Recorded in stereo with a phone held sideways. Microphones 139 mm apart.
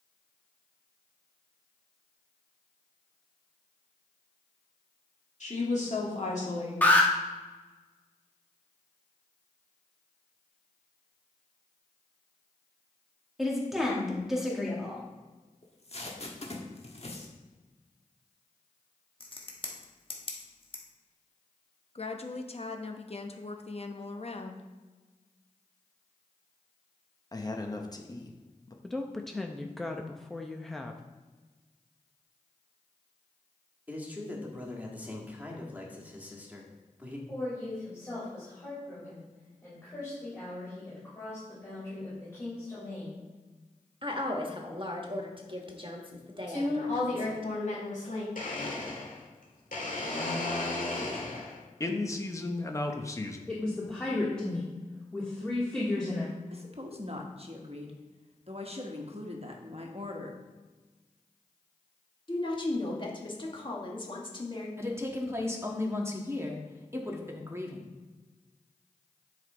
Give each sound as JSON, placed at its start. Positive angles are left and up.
{"t": 5.4, "sound": "a woman speaking", "side_deg": 60, "distance_m": 2.5}
{"t": 6.8, "sound": "an alarm", "side_deg": 15, "distance_m": 1.2}
{"t": 13.4, "sound": "a woman speaking", "side_deg": 0, "distance_m": 1.9}
{"t": 15.6, "sound": "tape being pulled", "side_deg": 45, "distance_m": 1.3}
{"t": 19.2, "sound": "a crack", "side_deg": 40, "distance_m": 1.2}
{"t": 21.9, "sound": "a woman speaking", "side_deg": 45, "distance_m": 0.8}
{"t": 27.3, "sound": "a man speaking", "side_deg": 30, "distance_m": 0.9}
{"t": 28.8, "sound": "a woman speaking", "side_deg": 5, "distance_m": 0.6}
{"t": 33.9, "sound": "a man speaking", "side_deg": -10, "distance_m": 1.6}
{"t": 37.3, "sound": "a woman speaking", "side_deg": 20, "distance_m": 4.5}
{"t": 44.0, "sound": "a woman speaking", "side_deg": -40, "distance_m": 1.4}
{"t": 46.5, "sound": "a woman speaking", "side_deg": 60, "distance_m": 4.0}
{"t": 48.4, "sound": "a blender", "side_deg": 70, "distance_m": 1.8}
{"t": 51.8, "sound": "a man speaking", "side_deg": 20, "distance_m": 0.9}
{"t": 53.5, "sound": "a woman speaking", "side_deg": 5, "distance_m": 1.5}
{"t": 56.5, "sound": "a woman speaking", "side_deg": -45, "distance_m": 1.2}
{"t": 62.3, "sound": "a woman speaking", "side_deg": 35, "distance_m": 1.5}
{"t": 64.8, "sound": "a woman speaking", "side_deg": -20, "distance_m": 1.2}